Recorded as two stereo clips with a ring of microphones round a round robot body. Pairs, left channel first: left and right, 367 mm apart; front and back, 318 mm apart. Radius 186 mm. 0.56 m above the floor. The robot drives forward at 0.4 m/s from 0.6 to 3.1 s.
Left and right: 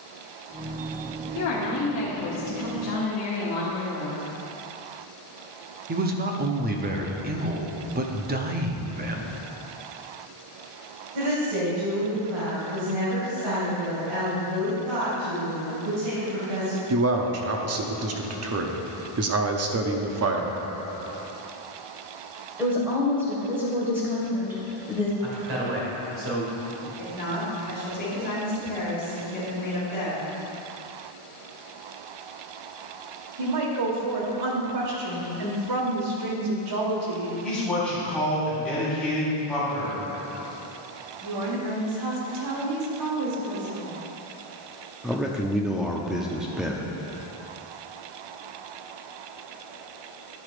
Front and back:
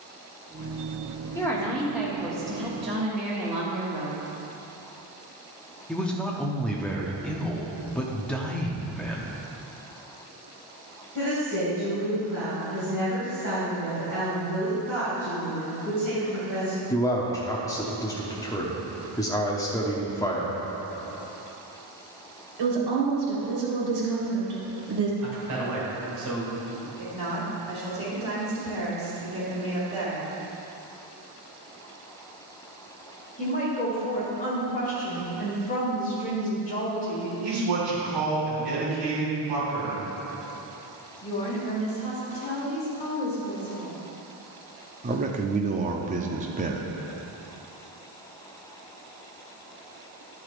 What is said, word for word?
Here are nine guideposts to help John and Mary along their road. He was not only very ill, but dying then. To this day, Julian Cloud has never decided whether Ellen really thought Julian would take the professor. He lounged opposite the district attorney, his eyes studying the fire. It was almost a physical discomfort. Then I took that away, so... If not, I shall take you times to Paris and get them made up there. He might go forth unquestioned and from his strings of jollity. He's what you call an educated pucker. Your and Ernest's hospitality is always graceful. I reckon you know our business better.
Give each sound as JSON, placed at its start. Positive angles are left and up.
{"t": 1.4, "sound": "a woman speaking", "azimuth_deg": 80, "distance_m": 1.4}
{"t": 5.9, "sound": "a man speaking", "azimuth_deg": -80, "distance_m": 0.7}
{"t": 11.2, "sound": "a woman speaking", "azimuth_deg": -110, "distance_m": 3.0}
{"t": 16.9, "sound": "a man speaking", "azimuth_deg": -75, "distance_m": 0.8}
{"t": 22.6, "sound": "a woman speaking", "azimuth_deg": -175, "distance_m": 2.0}
{"t": 25.2, "sound": "a man speaking", "azimuth_deg": -145, "distance_m": 2.5}
{"t": 27.0, "sound": "a woman speaking", "azimuth_deg": 150, "distance_m": 3.0}
{"t": 33.4, "sound": "a woman speaking", "azimuth_deg": -70, "distance_m": 1.9}
{"t": 37.4, "sound": "a man speaking", "azimuth_deg": 180, "distance_m": 3.0}
{"t": 41.2, "sound": "a woman speaking", "azimuth_deg": -70, "distance_m": 1.8}
{"t": 45.0, "sound": "a man speaking", "azimuth_deg": -175, "distance_m": 0.6}